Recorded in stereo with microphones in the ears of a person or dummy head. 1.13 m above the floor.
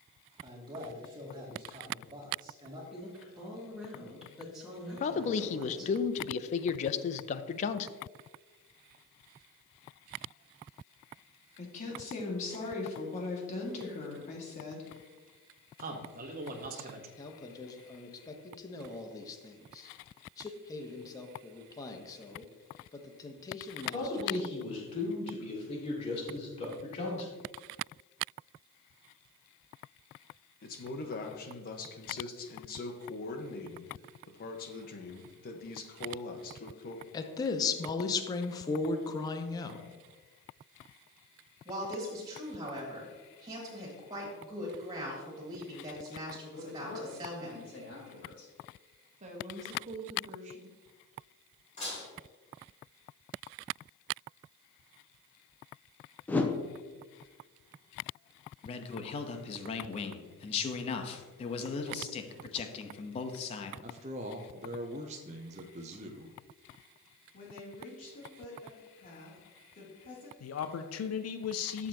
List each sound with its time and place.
0.4 s a man speaking: 25° right (ahead or behind), 2.5 m
2.9 s a woman speaking: centre (ahead or behind), 3 m
5.0 s a man speaking: 45° left (ahead or behind), 0.6 m
11.6 s a woman speaking: 45° left (ahead or behind), 2.5 m
15.8 s a man speaking: 55° right (ahead or behind), 1.3 m
17.2 s a man speaking: 25° left (ahead or behind), 1.1 m
23.9 s a man speaking: 40° left (ahead or behind), 3.5 m
30.6 s a man speaking: 50° left (ahead or behind), 1.3 m
37.1 s a woman speaking: 25° left (ahead or behind), 0.8 m
41.6 s a woman speaking: 20° right (ahead or behind), 3 m
46.5 s a man speaking: 85° left, 4.5 m
49.2 s a woman speaking: 40° right (ahead or behind), 1.5 m
51.8 s dishes clattering: 35° left (ahead or behind), 3.5 m
56.3 s a whoosh: 15° left (ahead or behind), 0.7 m
58.6 s a man speaking: 35° left (ahead or behind), 1.1 m
63.8 s a man speaking: 30° right (ahead or behind), 0.6 m
67.3 s a woman speaking: 40° left (ahead or behind), 3.5 m
70.4 s a man speaking: 85° left, 0.7 m